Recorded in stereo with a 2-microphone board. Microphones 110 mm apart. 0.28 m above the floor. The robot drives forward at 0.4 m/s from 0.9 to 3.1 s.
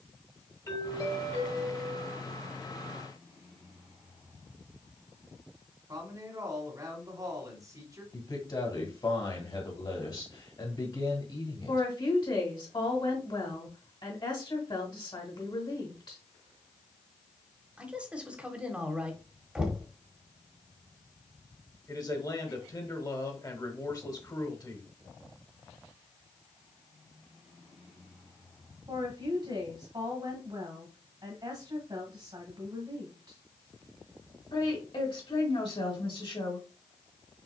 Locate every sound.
0.7 s a doorbell: 30° left (ahead or behind), 2.5 m
5.9 s a woman speaking: 35° right (ahead or behind), 2.0 m
8.1 s a man speaking: 40° left (ahead or behind), 2.0 m
11.7 s a woman speaking: 45° left (ahead or behind), 1.9 m
17.8 s a man speaking: 10° right (ahead or behind), 1.2 m
19.6 s knocking: 10° right (ahead or behind), 1.1 m
21.9 s a man speaking: 35° left (ahead or behind), 1.1 m
28.9 s a woman speaking: 45° right (ahead or behind), 1.4 m
34.5 s a woman speaking: 50° left (ahead or behind), 2 m